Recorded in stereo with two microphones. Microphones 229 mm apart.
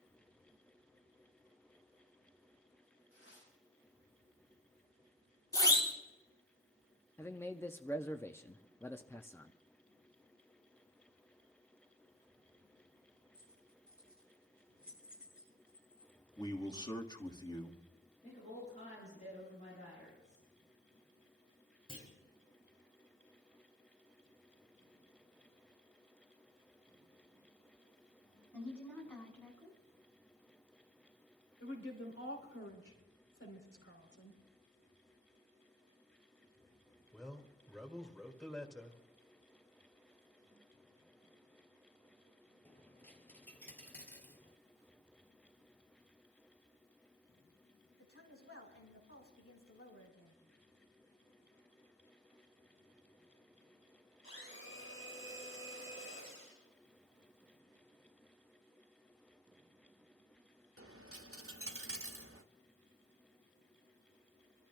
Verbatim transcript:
Having made this reservation, let us pass on. We will search with you. In old times, dead over my diaries. And he did not die directly? It would give them all courage, said Missus Carlton. Well, Ruggles wrote the letter. The tongue is well, and the pulse begins to lower again.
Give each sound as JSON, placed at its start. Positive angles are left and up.
{"t": 3.1, "sound": "tearing paper", "side_deg": 65, "distance_m": 9.0}
{"t": 5.5, "sound": "a siren", "side_deg": 15, "distance_m": 3.5}
{"t": 7.2, "sound": "a man speaking", "side_deg": 10, "distance_m": 0.6}
{"t": 13.3, "sound": "keys jangling", "side_deg": -5, "distance_m": 7.5}
{"t": 16.4, "sound": "a man speaking", "side_deg": 15, "distance_m": 1.4}
{"t": 18.2, "sound": "a woman speaking", "side_deg": 30, "distance_m": 8.0}
{"t": 21.9, "sound": "a clunk", "side_deg": 80, "distance_m": 6.0}
{"t": 28.5, "sound": "a woman speaking", "side_deg": 5, "distance_m": 7.5}
{"t": 31.6, "sound": "a woman speaking", "side_deg": 75, "distance_m": 3.5}
{"t": 37.1, "sound": "a man speaking", "side_deg": 5, "distance_m": 2.0}
{"t": 42.6, "sound": "a dropped coin", "side_deg": 5, "distance_m": 1.3}
{"t": 48.0, "sound": "a woman speaking", "side_deg": 80, "distance_m": 4.0}
{"t": 54.2, "sound": "a blender", "side_deg": 70, "distance_m": 6.5}
{"t": 60.8, "sound": "a dropped coin", "side_deg": -75, "distance_m": 0.9}